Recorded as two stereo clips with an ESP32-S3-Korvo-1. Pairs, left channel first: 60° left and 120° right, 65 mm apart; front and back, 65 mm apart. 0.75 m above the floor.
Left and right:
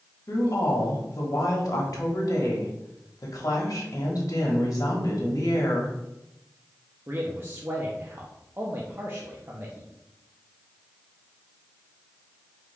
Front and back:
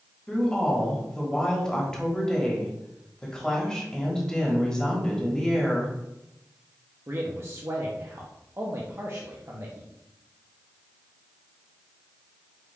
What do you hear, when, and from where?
0.3 s a woman speaking: 80° left, 1.1 m
7.1 s a man speaking: 155° right, 0.6 m